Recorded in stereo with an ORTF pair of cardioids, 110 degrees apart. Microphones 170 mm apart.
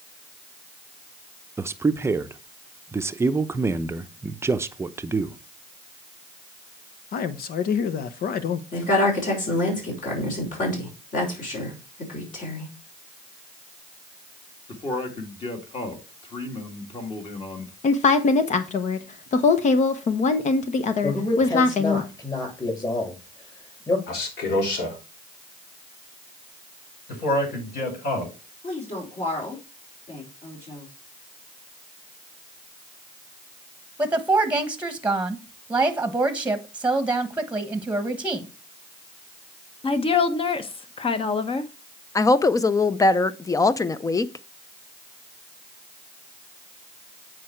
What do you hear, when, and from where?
1.6 s a man speaking: 15° right, 0.7 m
7.1 s a man speaking: 65° left, 1.1 m
8.7 s a woman speaking: 50° left, 4.5 m
14.7 s a man speaking: 35° left, 2.5 m
17.8 s a woman speaking: 45° left, 0.9 m
21.0 s a man speaking: 25° left, 6 m
24.1 s a man speaking: 70° left, 3.5 m
27.1 s a man speaking: 65° left, 6 m
28.6 s a woman speaking: 45° left, 3.5 m
34.0 s a woman speaking: 10° right, 1.2 m
39.8 s a woman speaking: 30° left, 1.1 m
42.1 s a woman speaking: 20° left, 0.6 m